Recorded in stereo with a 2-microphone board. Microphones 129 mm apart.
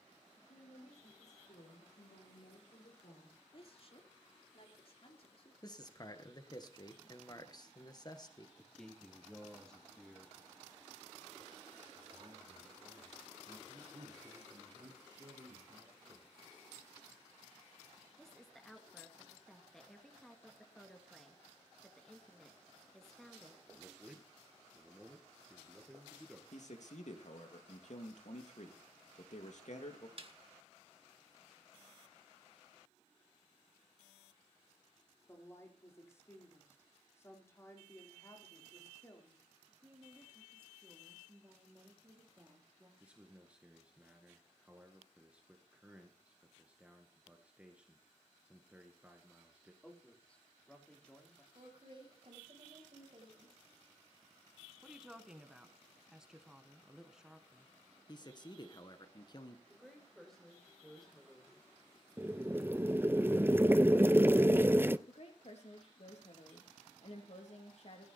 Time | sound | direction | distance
0.3 | a woman speaking | 65° left (ahead or behind) | 7.5 m
3.5 | a woman speaking | 50° left (ahead or behind) | 3 m
5.6 | a man speaking | 30° left (ahead or behind) | 2.0 m
8.6 | a man speaking | 5° left (ahead or behind) | 3.5 m
11.9 | a man speaking | 35° right (ahead or behind) | 4 m
18.2 | a woman speaking | 5° left (ahead or behind) | 2 m
23.7 | a man speaking | 5° right (ahead or behind) | 2 m
26.5 | a man speaking | 65° left (ahead or behind) | 3 m
30.2 | a snare drum | 45° right (ahead or behind) | 1.9 m
35.3 | a woman speaking | 20° left (ahead or behind) | 5 m
39.7 | a woman speaking | 15° right (ahead or behind) | 4 m
43.0 | a man speaking | 10° right (ahead or behind) | 1.8 m
49.8 | a man speaking | 10° left (ahead or behind) | 5 m
51.5 | a woman speaking | 40° right (ahead or behind) | 8 m
54.8 | a woman speaking | 5° right (ahead or behind) | 1.4 m
58.1 | a man speaking | 35° left (ahead or behind) | 1.5 m
59.7 | a woman speaking | centre (ahead or behind) | 6.5 m
62.2 | boiling | 15° right (ahead or behind) | 0.5 m
65.1 | a woman speaking | 60° left (ahead or behind) | 3.5 m